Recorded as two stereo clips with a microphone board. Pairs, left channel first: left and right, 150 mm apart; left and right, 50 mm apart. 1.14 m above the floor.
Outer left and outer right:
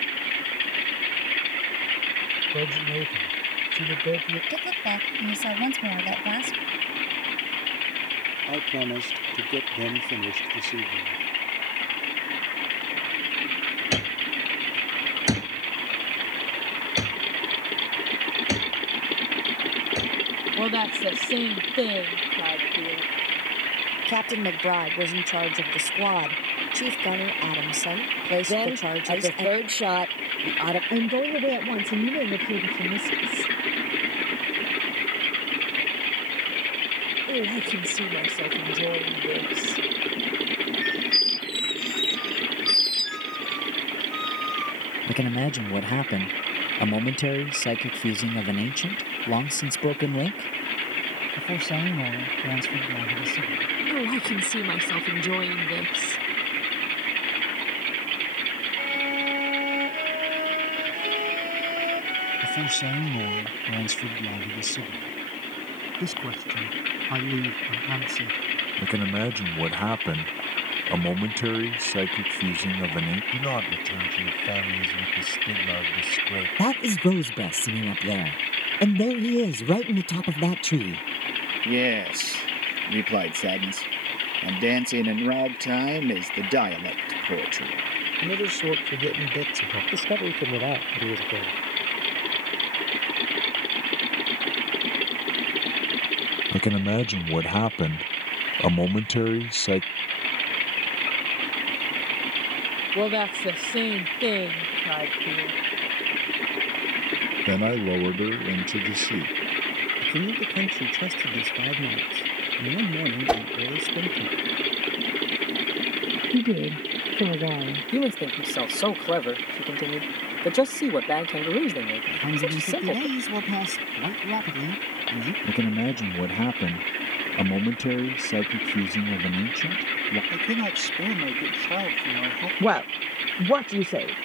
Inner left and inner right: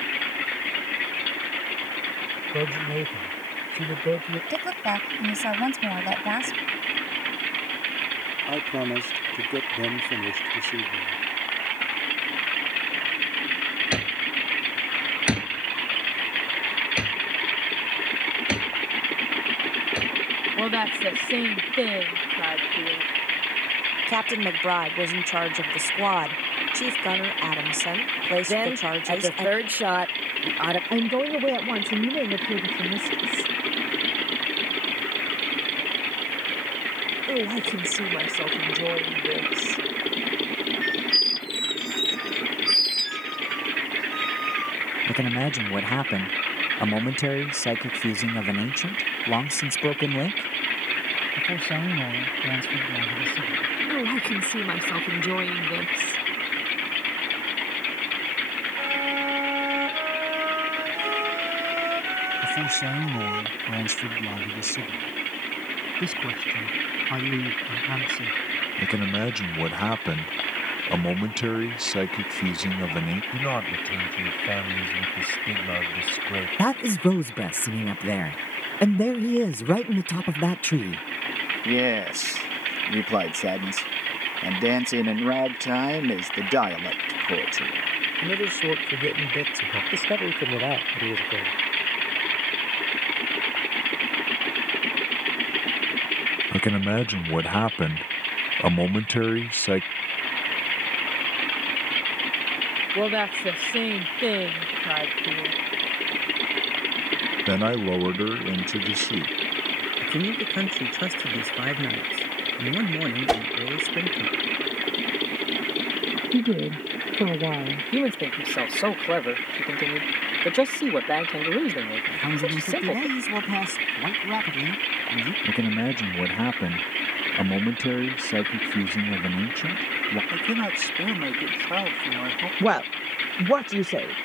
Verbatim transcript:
Sergeant Nathan, she would go to your... Dick looked back, and he saw once more that vast... I promised to get them finished this evening. Well, that's the same thing, cried Peter. Captain McBride was in charge of the squad. Chief Gunner Adamson placed then, the charges... at the third and shot, we ought to... I'm going away at once, and you may look here for missiles. Oh, I can see myself enjoying this. I can imagine what happened. A momentary psychic fusing of an ancient, long-since broken link? Before Sally Moore transferred down to the city. Oh, I can see myself enjoying this. Before Sally Moore transferred down to the city. This question I leave unanswered. I can imagine what happened. A momentary psychic fusing of an ink. Do not return to your families with the stigma of disgrace. That is Rosebreast singing up there. And there he is, right in the top of that tree. Yes, replied Sadness. And dancing in ragtime is the dialect poetry. Another sort for getting bits upon. Discovery from that, but he was afraid. I can imagine what happened. A momentary psych... Well, that's the same thing, cried Peter. Then I lowered her into the sea. The king of the country trusted these five nights, and one morning in early springtime. He did, for a while. You must think yourself so clever, he continued. But just see what bag kangaroos they make. Hundreds of simple days will pass quite rapidly. Mm-hmm. I can imagine what happened. A momentary psychic fusing of an ancient... I cannot spare my good child from my home. Well, what do you say?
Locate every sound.
2.5 s a man speaking: 45° right (ahead or behind)
4.5 s a woman speaking: 70° right (ahead or behind)
8.5 s a man speaking: 55° right (ahead or behind)
13.9 s an alarm clock: 25° right (ahead or behind)
20.6 s a woman speaking: 40° right (ahead or behind)
24.1 s a woman speaking: 55° right (ahead or behind)
28.5 s a woman speaking: 35° right (ahead or behind)
30.9 s a woman speaking: 65° right (ahead or behind)
37.3 s a woman speaking: 70° right (ahead or behind)
40.8 s a squeak: centre (ahead or behind)
45.1 s a man speaking: 60° left (ahead or behind)
51.4 s a man speaking: 30° left (ahead or behind)
53.9 s a woman speaking: 30° left (ahead or behind)
58.8 s a violin: 70° right (ahead or behind)
62.4 s a man speaking: 60° left (ahead or behind)
66.0 s a man speaking: 25° right (ahead or behind)
68.8 s a man speaking: 15° right (ahead or behind)
73.3 s a man speaking: 30° left (ahead or behind)
76.6 s a man speaking: 40° left (ahead or behind)
81.7 s a man speaking: 80° right
88.2 s a man speaking: 50° right (ahead or behind)
89.9 s a man speaking: 55° right (ahead or behind)
96.5 s a man speaking: 40° left (ahead or behind)
103.0 s a woman speaking: 35° right (ahead or behind)
107.5 s a man speaking: 65° right (ahead or behind)
110.0 s a man speaking: 50° right (ahead or behind)
113.3 s a whoosh: 5° right (ahead or behind)
116.3 s a woman speaking: 55° right (ahead or behind)
117.9 s a man speaking: 25° left (ahead or behind)
122.1 s a man speaking: 50° right (ahead or behind)
125.4 s a man speaking: 50° left (ahead or behind)
130.3 s a man speaking: 45° right (ahead or behind)
132.6 s a woman speaking: 10° right (ahead or behind)